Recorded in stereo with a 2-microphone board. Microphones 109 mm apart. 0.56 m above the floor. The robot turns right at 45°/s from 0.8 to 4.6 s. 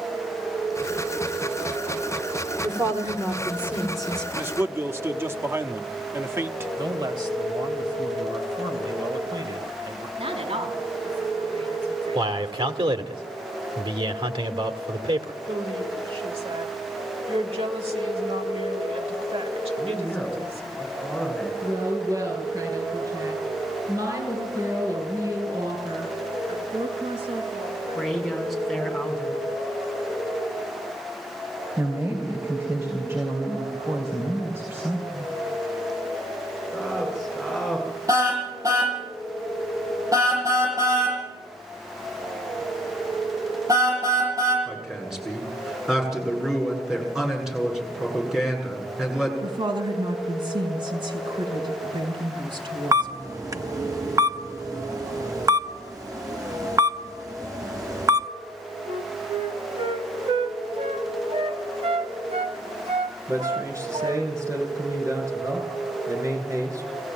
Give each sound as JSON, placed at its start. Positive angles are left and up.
{"t": 2.6, "sound": "a woman speaking", "azimuth_deg": -60, "distance_m": 2.0}
{"t": 4.3, "sound": "a man speaking", "side_deg": -20, "distance_m": 1.0}
{"t": 6.8, "sound": "a man speaking", "side_deg": -40, "distance_m": 3.0}
{"t": 10.2, "sound": "a woman speaking", "side_deg": -65, "distance_m": 5.5}
{"t": 12.2, "sound": "a man speaking", "side_deg": -55, "distance_m": 1.8}
{"t": 15.5, "sound": "a woman speaking", "side_deg": -60, "distance_m": 2.5}
{"t": 19.8, "sound": "a man speaking", "side_deg": 5, "distance_m": 5.5}
{"t": 21.6, "sound": "a woman speaking", "side_deg": -30, "distance_m": 9.5}
{"t": 26.5, "sound": "a woman speaking", "side_deg": -60, "distance_m": 5.5}
{"t": 27.9, "sound": "a man speaking", "side_deg": 0, "distance_m": 5.5}
{"t": 31.8, "sound": "a woman speaking", "side_deg": -25, "distance_m": 3.5}
{"t": 36.7, "sound": "a man speaking", "side_deg": 0, "distance_m": 6.5}
{"t": 38.1, "sound": "a car horn", "side_deg": -30, "distance_m": 9.5}
{"t": 44.6, "sound": "a woman speaking", "side_deg": -5, "distance_m": 8.5}
{"t": 49.4, "sound": "a woman speaking", "side_deg": -45, "distance_m": 5.0}
{"t": 52.9, "sound": "a camera shutter", "side_deg": -30, "distance_m": 0.8}
{"t": 58.9, "sound": "a flute", "side_deg": -55, "distance_m": 1.2}
{"t": 63.3, "sound": "a man speaking", "side_deg": -30, "distance_m": 8.0}